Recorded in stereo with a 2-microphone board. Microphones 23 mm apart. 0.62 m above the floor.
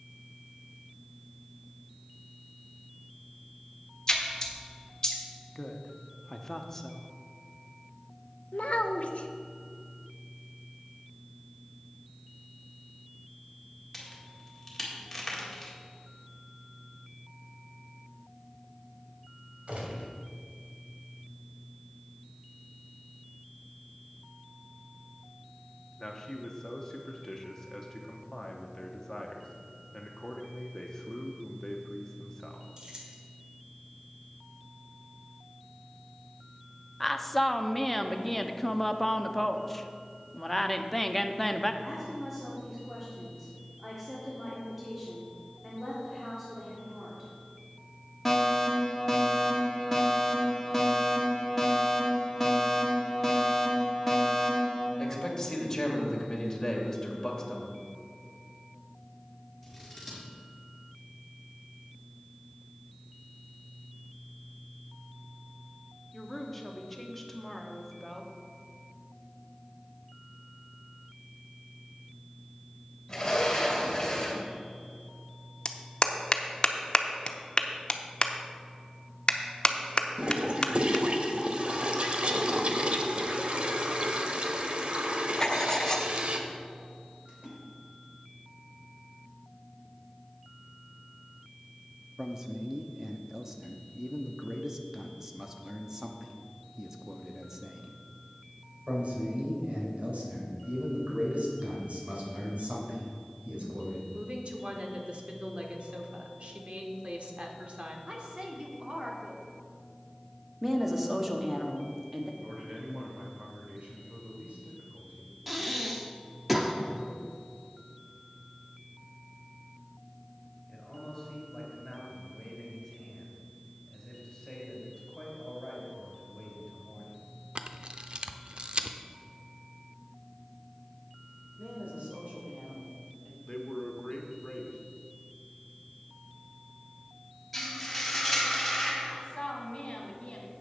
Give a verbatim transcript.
Good. I thought so. Mouse. Now she was so superstitious as to comply with their desires, and accordingly they slew whom they pleased themselves. I saw men begin to come up on the porch, but I didn't think anything about it. Asking myself these questions, I accepted my invitation and left the house with a heavy heart. Expect to see the chairman of the committee today, Mister Buckstone. Your room shall be changed tomorrow, Isabel. From Smaini and Elsner, even the greatest dunce must learn something, he is quoted as saying. From Smaini and Elsner, even the greatest dunce must learn something, he is quoted. Moving to one end of the spindle-legged sofa, she made place at her side. I say you are good. Man is a social animal, and th- Nor did anyone of my congregation feel the least difficulty. It almost seemed like the mountain waving its hand, as if to say that it's quite all right for it to wade into horning. Man is a social animal, and they were a great race. I saw men begin to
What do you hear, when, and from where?
4.1 s a splash: 30° left (ahead or behind), 1.4 m
5.5 s a woman speaking: 20° left (ahead or behind), 0.8 m
8.5 s a child speaking: 65° left (ahead or behind), 0.8 m
13.9 s a crack: 10° left (ahead or behind), 2.0 m
19.7 s a gunshot: 80° right, 2 m
26.0 s a man speaking: 25° left (ahead or behind), 0.8 m
32.8 s keys jangling: 35° right (ahead or behind), 1.2 m
37.0 s a woman speaking: 10° left (ahead or behind), 0.5 m
41.8 s a woman speaking: 10° right (ahead or behind), 1.7 m
48.2 s a fire alarm: 10° left (ahead or behind), 2.0 m
55.0 s a man speaking: 20° left (ahead or behind), 2.0 m
59.6 s scissors: centre (ahead or behind), 3.5 m
66.1 s a woman speaking: 10° left (ahead or behind), 1.2 m
73.1 s a sliding door: 20° left (ahead or behind), 2.5 m
75.7 s a clap: 40° left (ahead or behind), 0.7 m
80.2 s a toilet flushing: 50° right (ahead or behind), 0.9 m
85.4 s writing: 30° left (ahead or behind), 0.6 m
87.3 s a splash: 45° right (ahead or behind), 2.5 m
92.2 s a man speaking: 15° right (ahead or behind), 0.8 m
98.9 s a man speaking: 70° right (ahead or behind), 3 m
104.1 s a woman speaking: 55° right (ahead or behind), 1.3 m
108.1 s a woman speaking: 40° right (ahead or behind), 1.8 m
110.6 s a woman speaking: 10° right (ahead or behind), 1.1 m
112.4 s a man speaking: 65° right (ahead or behind), 2.5 m
115.5 s breathing: 5° right (ahead or behind), 1.0 m
120.7 s a man speaking: 20° left (ahead or behind), 3 m
127.5 s a camera shutter: 45° right (ahead or behind), 0.5 m
131.6 s a woman speaking: 65° right (ahead or behind), 2.5 m
133.5 s a man speaking: 40° left (ahead or behind), 1.4 m
137.5 s frying: 10° left (ahead or behind), 1.9 m
139.0 s a woman speaking: 50° left (ahead or behind), 1.7 m